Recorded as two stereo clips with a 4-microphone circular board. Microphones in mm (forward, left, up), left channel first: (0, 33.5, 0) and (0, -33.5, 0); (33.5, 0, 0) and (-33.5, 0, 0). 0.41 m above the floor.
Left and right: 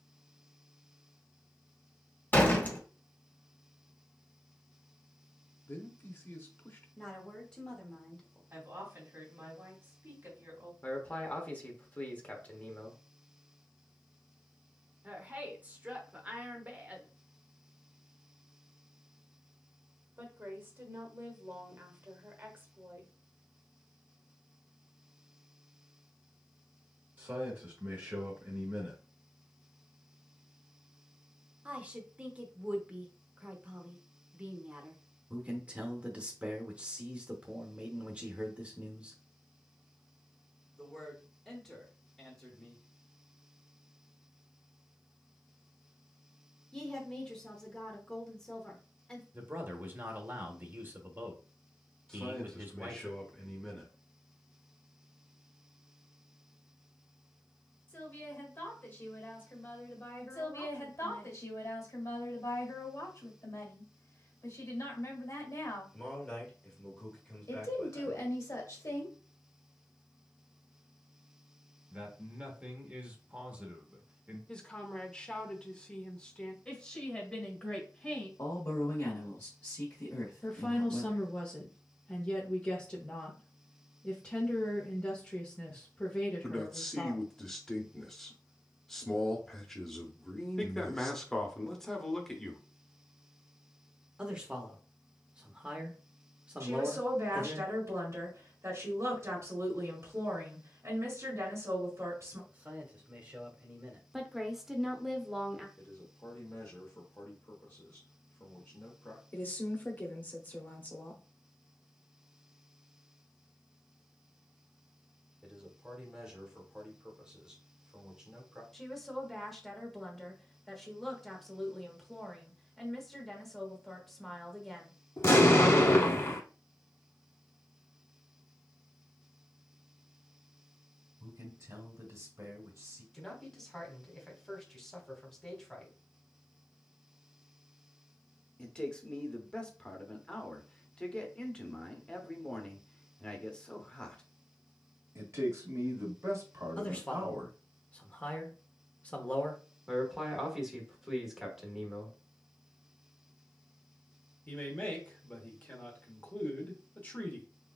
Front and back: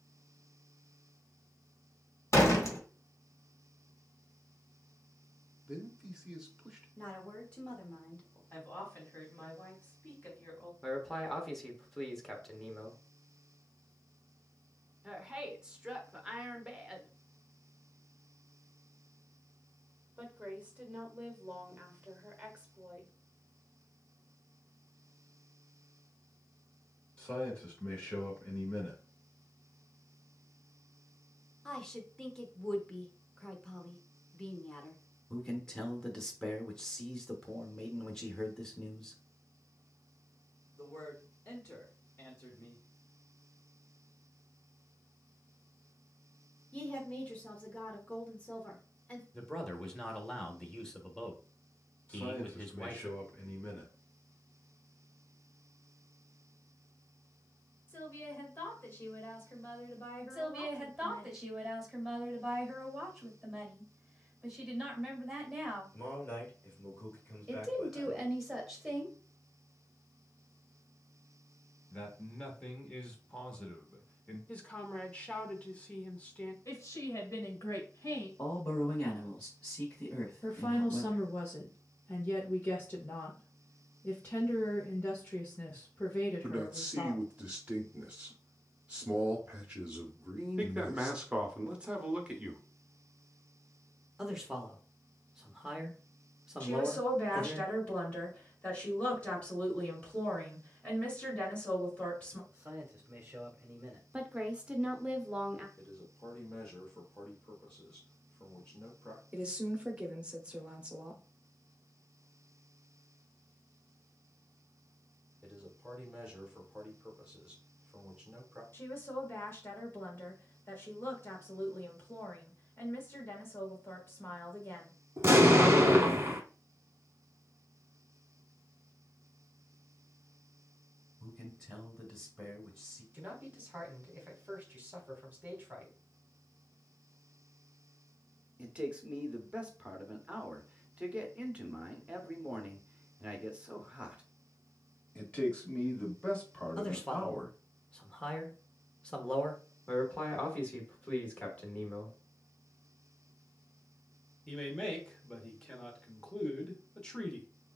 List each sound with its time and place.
2.3 s a door slam: 30° left, 1.6 m
5.7 s a man speaking: 110° left, 0.9 m
7.0 s a woman speaking: 30° left, 1.3 m
8.5 s a woman speaking: 50° right, 2.5 m
10.8 s a man speaking: 80° left, 0.9 m
15.0 s a woman speaking: 120° right, 0.9 m
20.2 s a woman speaking: 125° right, 1.1 m
27.2 s a man speaking: 60° right, 1.3 m
31.6 s a woman speaking: 65° right, 0.8 m
35.3 s a man speaking: 65° right, 0.8 m
40.8 s a man speaking: 15° left, 1.5 m
46.7 s a woman speaking: 25° left, 0.8 m
49.3 s a man speaking: 75° right, 1.0 m
52.1 s a man speaking: 20° left, 1.4 m
57.9 s a woman speaking: 45° left, 1.4 m
60.3 s a woman speaking: 100° left, 1.9 m
65.9 s a man speaking: 30° left, 1.8 m
67.5 s a woman speaking: 95° left, 1.7 m
71.9 s a man speaking: 55° right, 1.1 m
74.5 s a woman speaking: 35° left, 0.8 m
76.7 s a woman speaking: 15° left, 1.5 m
78.4 s a man speaking: 55° left, 1.4 m
80.4 s a woman speaking: 35° left, 0.9 m
86.4 s a man speaking: 155° left, 0.8 m
90.6 s a man speaking: 160° left, 0.8 m
94.2 s a man speaking: 120° right, 0.8 m
96.6 s a woman speaking: 65° right, 2 m
102.5 s a man speaking: 125° right, 1.1 m
104.1 s a woman speaking: 165° right, 0.8 m
105.8 s a man speaking: 60° left, 1.1 m
109.3 s a woman speaking: 125° left, 0.9 m
115.4 s a man speaking: 140° right, 1.4 m
118.7 s a woman speaking: 5° left, 1.1 m
125.2 s an explosion: 135° left, 0.7 m
131.2 s a man speaking: 80° right, 2.5 m
133.1 s a man speaking: 170° left, 1.2 m
138.6 s a man speaking: 145° left, 0.8 m
145.2 s a man speaking: 70° right, 1.7 m
146.8 s a man speaking: 55° left, 0.8 m
149.9 s a man speaking: 15° right, 1.1 m
154.5 s a man speaking: 65° left, 1.1 m